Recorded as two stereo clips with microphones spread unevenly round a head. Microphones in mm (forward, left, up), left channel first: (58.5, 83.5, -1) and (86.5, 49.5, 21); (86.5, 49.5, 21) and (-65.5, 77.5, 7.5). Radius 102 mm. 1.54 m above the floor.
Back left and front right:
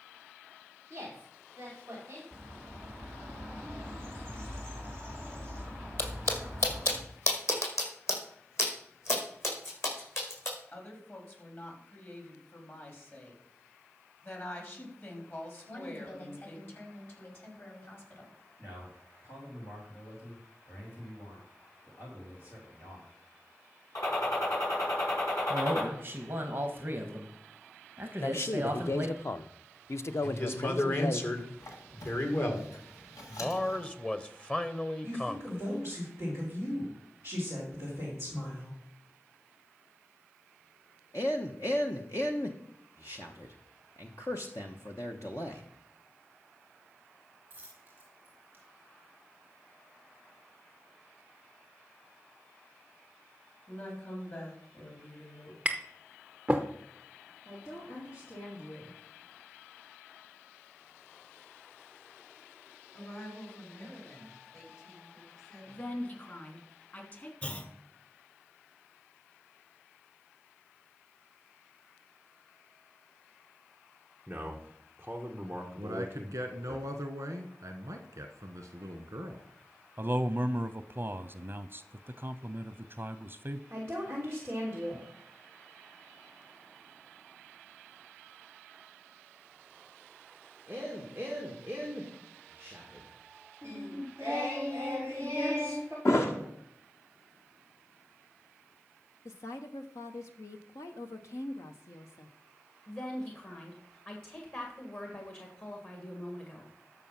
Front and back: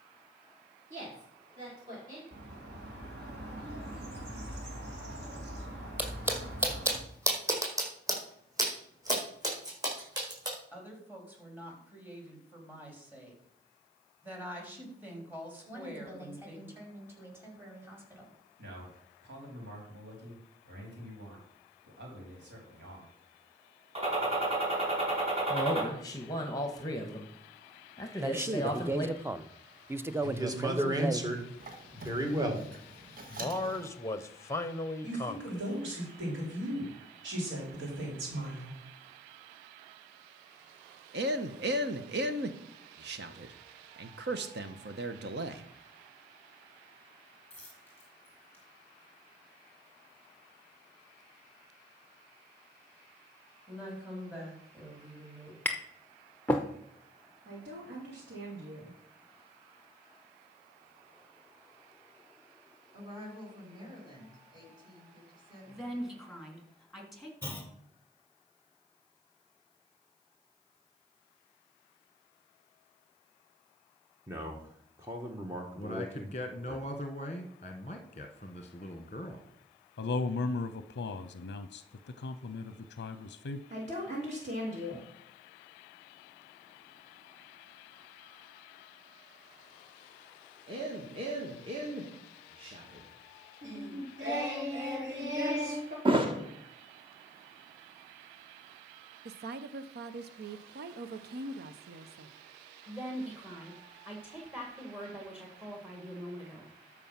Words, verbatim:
Yes, that's what it... Other folks were not created for my sake. That I should think all square. One of the buildings had been turned into a temporary hospital. No, call them remarkability or anything you want. But ugly they certainly are. Moreover, she won all three of them. After this, they often played upon. Used to go into his mother answered, very well. Mars was finally you conquered. Think of those who think of you, she said with a faint smile. In, in, in, he shouted, and cursed them for their delay. When I come back, there'll be a note. I don't understand you. Arrival from Maryland, eighteen fifty-seven. Then he cried, I take them. No, call them remarkable. What I could get no other way, I might get from this little girl. A low murmur of applause announced that the compliment of the tribe was favorable. I don't understand you. In, in, in, shouted. The sight of her father's grief quite overcame Graciosa. Then he cried, I take back the word by which I qualified you a moment ago.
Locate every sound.
0.9 s a woman speaking: 135° right, 3.5 m; by 2.2 s 110° right, 4 m
2.3 s a bird: 145° right, 2 m
6.0 s footsteps: 90° left, 2.5 m; by 10.6 s 105° left, 6 m
10.7 s a woman speaking: 90° left, 4 m
15.7 s a woman speaking: 95° left, 5 m
18.6 s a man speaking: 170° left, 4 m
23.9 s a gunshot: 115° left, 5.5 m
25.5 s a man speaking: 80° right, 1.1 m
28.2 s a man speaking: 95° left, 0.7 m
30.2 s a man speaking: 105° left, 2 m
31.6 s a squeak: 140° left, 1.5 m
33.3 s a man speaking: 60° left, 0.9 m
35.0 s a woman speaking: 175° right, 4 m
41.1 s a man speaking: 160° right, 0.8 m
47.5 s a dropped coin: 90° right, 2 m
53.7 s a woman speaking: 90° left, 3.5 m
55.6 s tapping: 85° right, 0.6 m
57.5 s a woman speaking: 165° left, 3 m
62.9 s a woman speaking: 115° left, 7.5 m
65.7 s a woman speaking: 80° left, 3 m
67.4 s a clunk: 55° left, 1.6 m
74.3 s a man speaking: 110° right, 0.8 m
75.8 s a man speaking: 70° right, 1.2 m
80.0 s a man speaking: 5° right, 0.5 m
83.7 s a woman speaking: 130° right, 3 m
90.7 s a man speaking: 125° right, 1.6 m
93.6 s singing: 155° right, 4 m
96.0 s a thud: 145° left, 1.1 m
99.2 s a woman speaking: 150° left, 0.8 m
102.9 s a woman speaking: 90° left, 1.9 m